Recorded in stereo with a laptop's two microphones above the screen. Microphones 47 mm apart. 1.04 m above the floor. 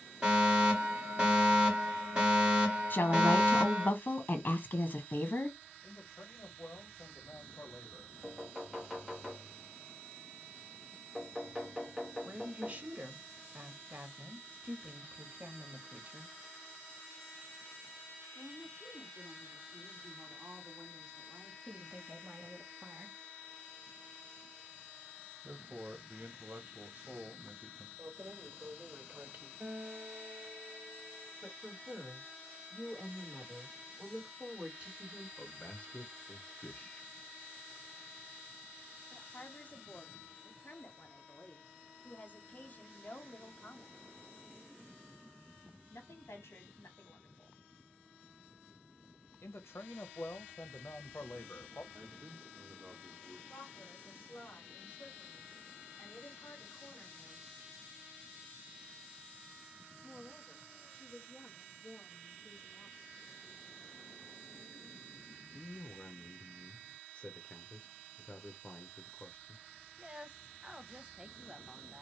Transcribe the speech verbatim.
Shall I write to old Buffle and ask it as a favor? In the turning of worlds and demand for labor. Where's your shooter? Asked Daphne, stooping to examine the creature. Well, the machine has been under the shield behind all the wonders that life. Didn't think they'd light a little fire. Therefore, the intellectual soul may be opening and closing my card key. But for her, you and her mother will look forward to seeing a basket of fish. But harbors a boredom, a permanent one, I believe, who has occasioned no little comment. Nothing ventured, nothing wonderful. In the train of wealth and demand for labor, what Edmund Proper is a Slav in Switzerland, and it is hard to corner him. Moreover, he was young, warm, and enthusiastic. Do you know where I'm leading you? Said the Countess, without replying to the question. Yes, I'll just take you up on that.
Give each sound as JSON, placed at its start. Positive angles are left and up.
{"t": 0.2, "sound": "a fire alarm", "side_deg": -30, "distance_m": 2.0}
{"t": 2.9, "sound": "a woman speaking", "side_deg": 55, "distance_m": 0.7}
{"t": 5.8, "sound": "a man speaking", "side_deg": 60, "distance_m": 1.4}
{"t": 8.2, "sound": "knocking", "side_deg": -10, "distance_m": 0.7}
{"t": 12.2, "sound": "a woman speaking", "side_deg": -35, "distance_m": 0.9}
{"t": 18.4, "sound": "a woman speaking", "side_deg": -60, "distance_m": 1.7}
{"t": 21.7, "sound": "a woman speaking", "side_deg": -40, "distance_m": 0.8}
{"t": 25.4, "sound": "a man speaking", "side_deg": -45, "distance_m": 1.1}
{"t": 28.0, "sound": "keys jangling", "side_deg": -65, "distance_m": 1.1}
{"t": 29.6, "sound": "a guitar", "side_deg": -45, "distance_m": 0.8}
{"t": 31.4, "sound": "a woman speaking", "side_deg": -35, "distance_m": 1.5}
{"t": 35.4, "sound": "a man speaking", "side_deg": 30, "distance_m": 0.8}
{"t": 39.1, "sound": "a woman speaking", "side_deg": 40, "distance_m": 0.6}
{"t": 45.9, "sound": "a woman speaking", "side_deg": 80, "distance_m": 1.1}
{"t": 49.4, "sound": "a man speaking", "side_deg": 70, "distance_m": 0.7}
{"t": 51.9, "sound": "a man speaking", "side_deg": -70, "distance_m": 1.1}
{"t": 53.5, "sound": "a woman speaking", "side_deg": 50, "distance_m": 1.4}
{"t": 60.0, "sound": "a woman speaking", "side_deg": -10, "distance_m": 1.0}
{"t": 65.5, "sound": "a man speaking", "side_deg": 30, "distance_m": 0.6}
{"t": 70.0, "sound": "a woman speaking", "side_deg": -15, "distance_m": 0.7}